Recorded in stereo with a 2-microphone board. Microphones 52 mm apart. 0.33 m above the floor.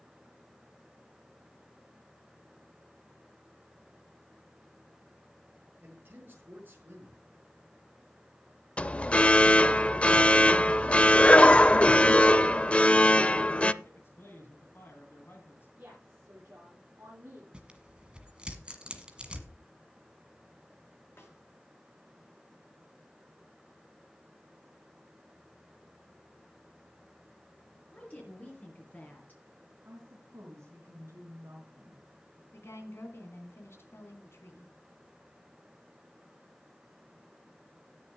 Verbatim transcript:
Didn't we think of that? I suppose we can do nothing. The gang drove in and finished felling the tree.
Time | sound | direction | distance
5.8 | a man speaking | 40° right (ahead or behind) | 5 m
8.8 | an alarm | 25° left (ahead or behind) | 0.5 m
13.8 | a man speaking | 45° left (ahead or behind) | 2.5 m
15.8 | a woman speaking | 50° right (ahead or behind) | 9 m
17.5 | tearing paper | 20° right (ahead or behind) | 1.4 m
21.2 | a snare drum | 45° left (ahead or behind) | 5 m
27.9 | a woman speaking | 35° left (ahead or behind) | 5 m
29.9 | a woman speaking | 70° right (ahead or behind) | 3.5 m
32.5 | a woman speaking | 55° left (ahead or behind) | 2.5 m